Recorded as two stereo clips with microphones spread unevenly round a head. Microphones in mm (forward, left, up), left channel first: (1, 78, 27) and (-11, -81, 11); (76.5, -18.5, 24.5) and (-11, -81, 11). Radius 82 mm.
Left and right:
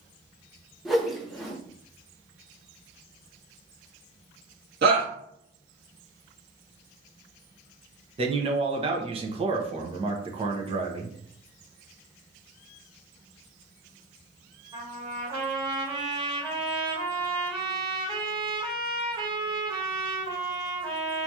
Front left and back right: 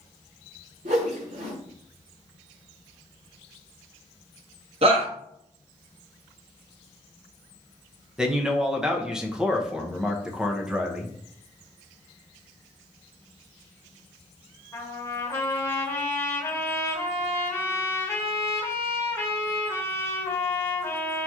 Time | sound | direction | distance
0.8 | a whoosh | 175° left | 0.7 m
4.8 | a shout | 120° right | 1.4 m
8.2 | a man speaking | 70° right | 0.8 m
14.7 | a trumpet | 30° right | 1.2 m